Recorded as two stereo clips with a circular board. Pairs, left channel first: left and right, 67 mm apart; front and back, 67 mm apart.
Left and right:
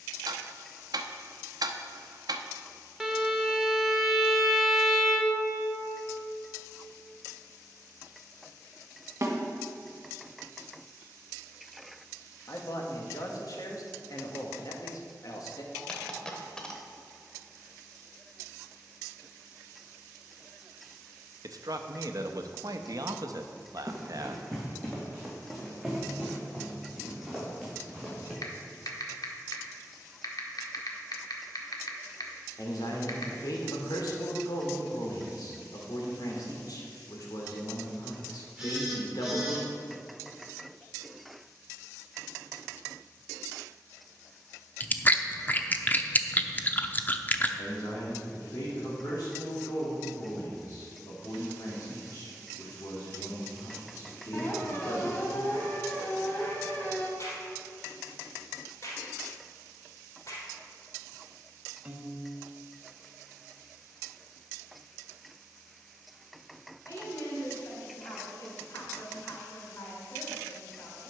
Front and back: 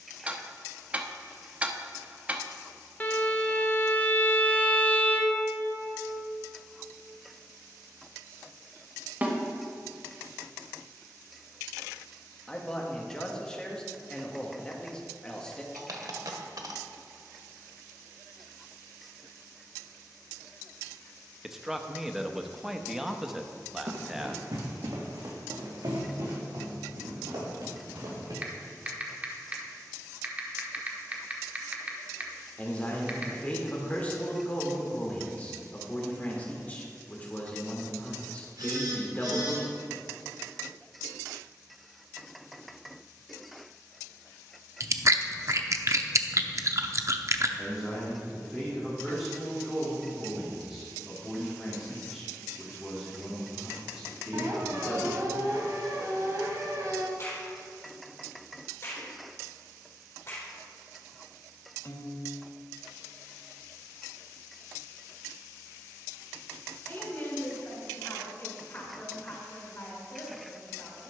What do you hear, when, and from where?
0.3 s ticking: 110° right, 0.7 m
3.0 s a violin: 20° right, 1.0 m
9.2 s a snare drum: 120° right, 1.4 m
12.5 s a man speaking: 80° left, 1.5 m
15.7 s a dropped coin: 165° left, 1.1 m
21.4 s a man speaking: 95° right, 0.7 m
23.9 s running footsteps: 175° left, 2 m
28.4 s typing on a keyboard: 115° left, 1.4 m
32.6 s a man speaking: 70° left, 2.5 m
38.6 s a phone buzzing: 175° right, 3 m
44.8 s chewing: 150° left, 0.6 m
47.6 s a man speaking: 95° left, 2.5 m
54.3 s a squeak: 145° left, 2.0 m
57.2 s a crack: 50° left, 3.5 m
61.9 s a piano: 25° right, 1.0 m
66.8 s a woman speaking: 55° left, 4 m